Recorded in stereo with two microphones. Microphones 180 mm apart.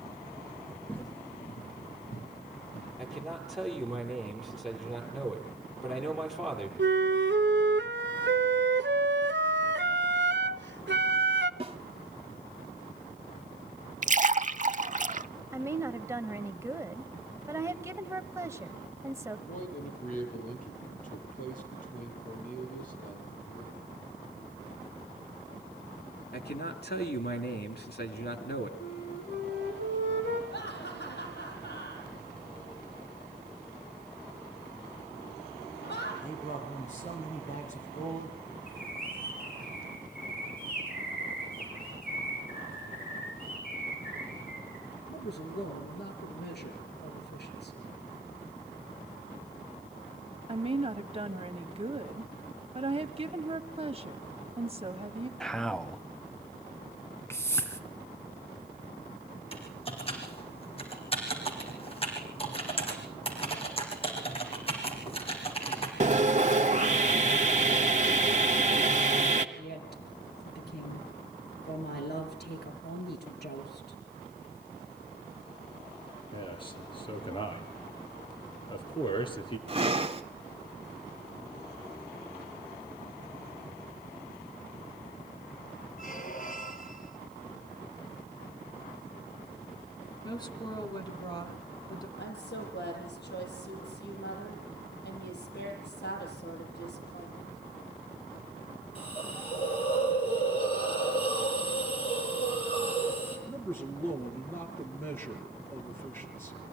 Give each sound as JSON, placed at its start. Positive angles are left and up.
{"t": 0.9, "sound": "footsteps", "side_deg": 5, "distance_m": 0.8}
{"t": 3.0, "sound": "a man speaking", "side_deg": 0, "distance_m": 6.0}
{"t": 6.8, "sound": "a flute", "side_deg": -80, "distance_m": 0.8}
{"t": 11.6, "sound": "a snare drum", "side_deg": -35, "distance_m": 1.9}
{"t": 14.0, "sound": "a splash", "side_deg": -45, "distance_m": 0.6}
{"t": 15.5, "sound": "a woman speaking", "side_deg": -15, "distance_m": 1.0}
{"t": 19.5, "sound": "a man speaking", "side_deg": 45, "distance_m": 6.0}
{"t": 26.3, "sound": "a man speaking", "side_deg": 65, "distance_m": 3.0}
{"t": 28.8, "sound": "a flute", "side_deg": 85, "distance_m": 4.0}
{"t": 30.5, "sound": "laughter", "side_deg": 75, "distance_m": 9.5}
{"t": 36.2, "sound": "a man speaking", "side_deg": 40, "distance_m": 9.0}
{"t": 38.7, "sound": "a bird", "side_deg": 50, "distance_m": 9.5}
{"t": 45.1, "sound": "a man speaking", "side_deg": 70, "distance_m": 4.5}
{"t": 50.5, "sound": "a woman speaking", "side_deg": -35, "distance_m": 1.6}
{"t": 55.4, "sound": "a man speaking", "side_deg": 5, "distance_m": 1.3}
{"t": 57.3, "sound": "a whoosh", "side_deg": 15, "distance_m": 1.9}
{"t": 59.5, "sound": "typing on a keyboard", "side_deg": 30, "distance_m": 5.5}
{"t": 66.0, "sound": "sawing", "side_deg": -40, "distance_m": 1.3}
{"t": 69.5, "sound": "a woman speaking", "side_deg": 65, "distance_m": 5.5}
{"t": 76.3, "sound": "a man speaking", "side_deg": 30, "distance_m": 4.0}
{"t": 79.7, "sound": "breathing", "side_deg": -30, "distance_m": 1.0}
{"t": 86.0, "sound": "a squeak", "side_deg": 50, "distance_m": 1.9}
{"t": 90.2, "sound": "a woman speaking", "side_deg": 25, "distance_m": 3.5}
{"t": 92.2, "sound": "a woman speaking", "side_deg": 70, "distance_m": 9.0}
{"t": 99.0, "sound": "a hiss", "side_deg": 30, "distance_m": 8.0}
{"t": 103.5, "sound": "a man speaking", "side_deg": 15, "distance_m": 4.5}